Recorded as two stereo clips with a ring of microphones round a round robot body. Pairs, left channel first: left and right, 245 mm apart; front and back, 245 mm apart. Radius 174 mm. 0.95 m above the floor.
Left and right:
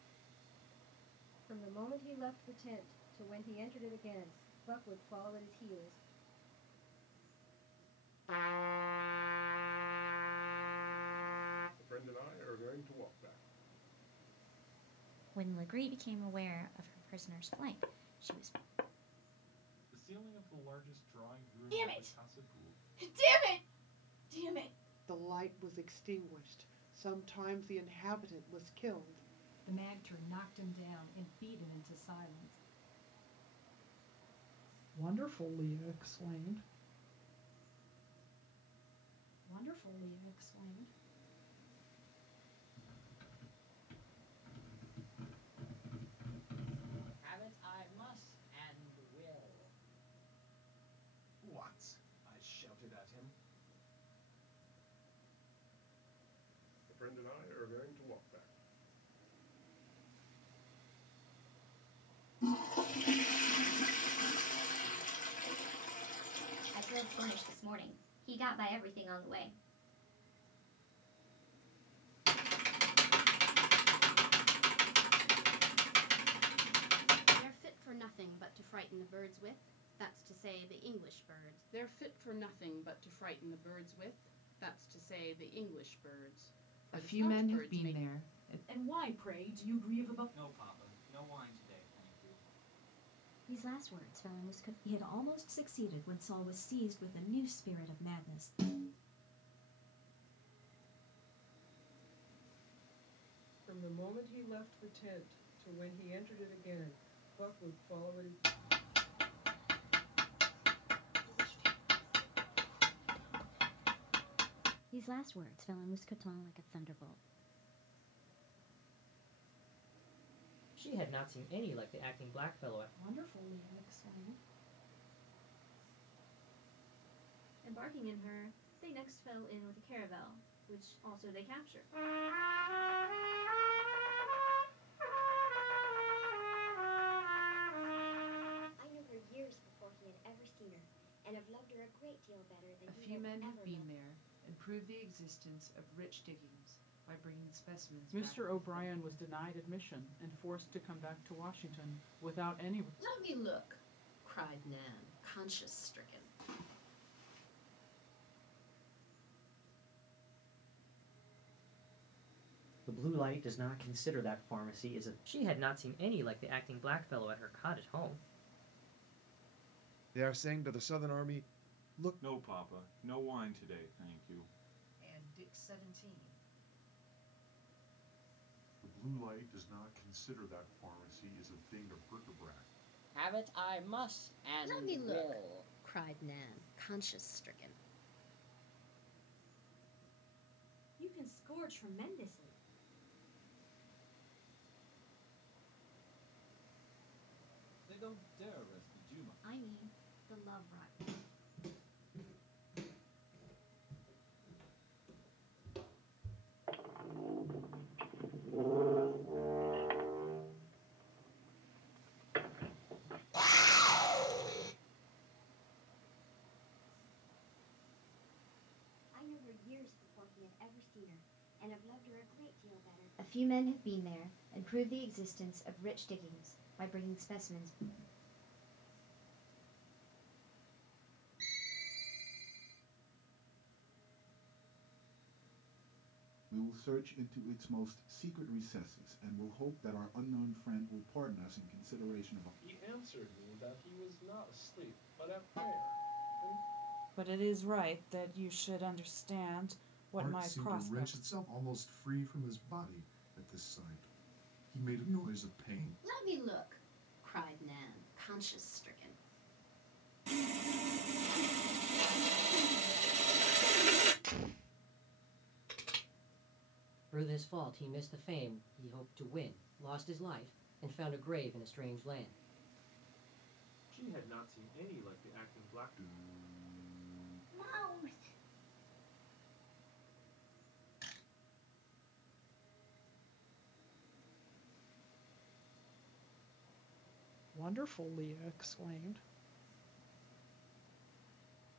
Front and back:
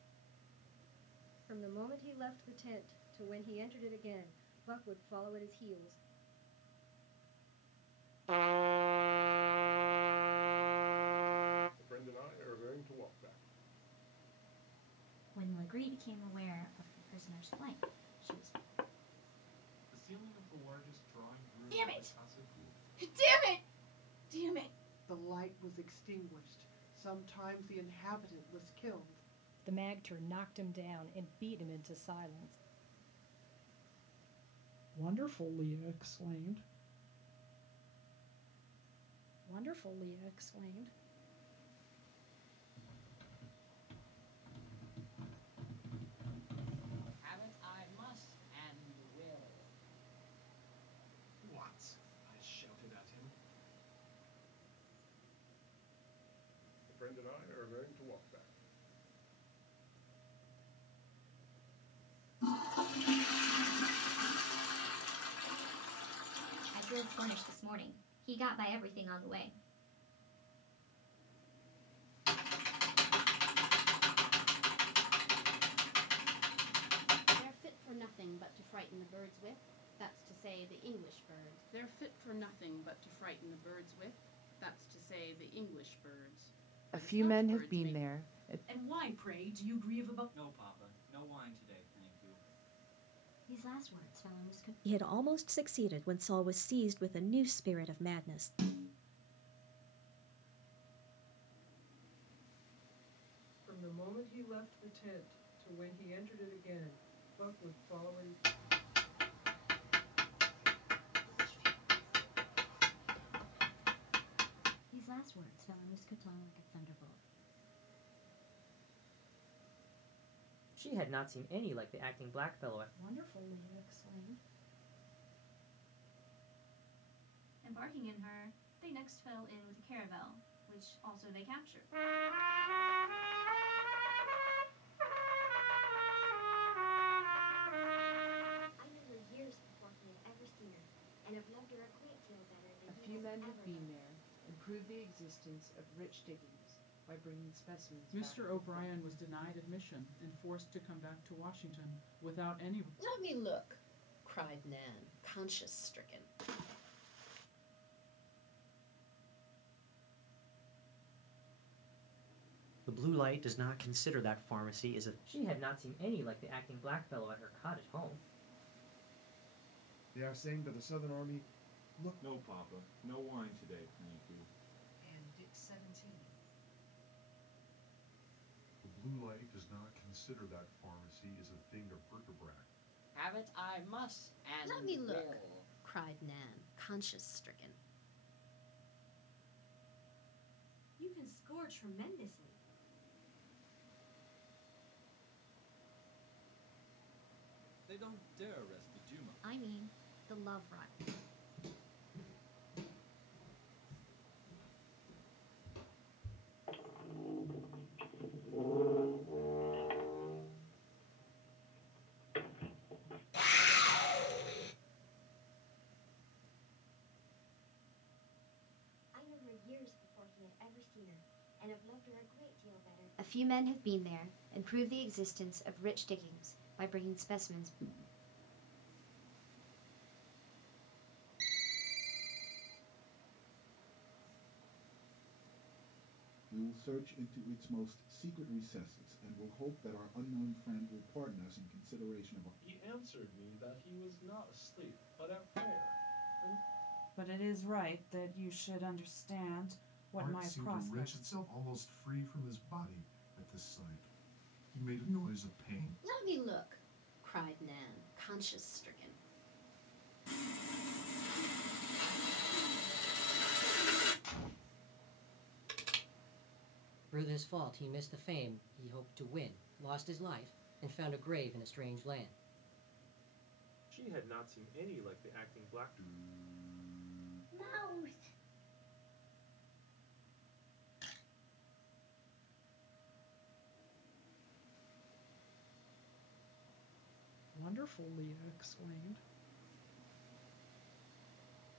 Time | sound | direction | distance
1.5 | a woman speaking | straight behind | 1.0 m
8.3 | a trumpet | 115° left | 0.5 m
11.8 | a man speaking | 45° left | 1.6 m
15.3 | a woman speaking | 45° right | 0.9 m
17.5 | knocking | 40° left | 0.7 m
19.9 | a man speaking | 160° right | 2.0 m
21.7 | a shout | 145° right | 0.9 m
25.1 | a woman speaking | 35° right | 1.3 m
29.7 | a woman speaking | 120° left | 0.9 m
35.0 | a woman speaking | 165° right | 0.6 m
39.5 | a woman speaking | 130° left | 0.9 m
42.8 | cutlery clinking | 65° left | 1.4 m
47.2 | a man speaking | 155° right | 2.0 m
51.4 | a man speaking | 165° right | 1.9 m
56.9 | a man speaking | 45° left | 1.7 m
62.4 | a toilet flushing | 30° left | 0.9 m
66.7 | a woman speaking | 140° right | 1.5 m
72.3 | typing on a keyboard | 30° right | 1.8 m
77.4 | a woman speaking | 120° right | 0.7 m
81.7 | a woman speaking | 40° left | 1.2 m
86.9 | a woman speaking | 100° left | 0.7 m
88.7 | a woman speaking | 175° left | 1.9 m
90.3 | a man speaking | 150° right | 2 m
93.5 | a woman speaking | 10° left | 1.5 m
94.8 | a woman speaking | 130° left | 0.5 m
98.6 | a snare drum | 165° right | 1.8 m
103.7 | a woman speaking | 30° left | 2 m
108.4 | ticking | 20° left | 1.7 m
114.9 | a woman speaking | 5° left | 0.5 m
120.8 | a man speaking | 120° left | 0.7 m
123.0 | a woman speaking | 130° right | 0.8 m
127.6 | a woman speaking | 155° right | 1.8 m
131.9 | a trumpet | 175° left | 1.5 m
138.8 | a woman speaking | 30° left | 2 m
142.9 | a woman speaking | 95° right | 0.9 m
148.1 | a woman speaking | 10° left | 1.1 m
153.0 | a woman speaking | 60° left | 1.4 m
156.4 | a splash | 140° left | 0.8 m
162.9 | a man speaking | 175° right | 0.7 m
165.3 | a man speaking | 85° right | 0.6 m
170.2 | a man speaking | 55° right | 0.6 m
172.2 | a man speaking | 105° right | 0.6 m
175.0 | a man speaking | 15° right | 2.5 m
178.8 | a man speaking | 15° right | 2.5 m
183.2 | a man speaking | 20° right | 1.2 m
184.6 | a woman speaking | 35° left | 0.5 m
191.0 | a woman speaking | 25° left | 2 m
197.9 | a man speaking | 160° left | 1.0 m
199.4 | a woman speaking | 145° left | 0.8 m
201.0 | footsteps | 175° left | 1.1 m
206.7 | a squeak | 30° right | 0.5 m
213.3 | a scream | 20° left | 0.7 m
219.1 | a woman speaking | 135° right | 2 m
223.2 | a woman speaking | 175° left | 0.9 m
227.8 | a thud | 35° left | 1.6 m
231.4 | a ringtone | 160° right | 0.7 m
236.5 | a man speaking | 100° right | 0.6 m
242.6 | a man speaking | 35° left | 2 m
245.6 | a guitar | 160° left | 0.8 m
247.2 | a woman speaking | 40° right | 0.9 m
250.2 | a man speaking | 15° right | 2.5 m
256.0 | a woman speaking | 145° right | 1.6 m
260.3 | sawing | 30° right | 0.8 m
264.2 | a gunshot | 30° right | 0.7 m
265.7 | crushing | 175° left | 1.7 m
267.1 | a man speaking | 175° right | 0.8 m
273.9 | a man speaking | straight behind | 1.7 m
276.0 | singing | 15° left | 1.8 m
277.5 | a child speaking | 140° right | 2 m
281.0 | a camera shutter | 40° left | 2.5 m
287.5 | a woman speaking | 5° left | 0.5 m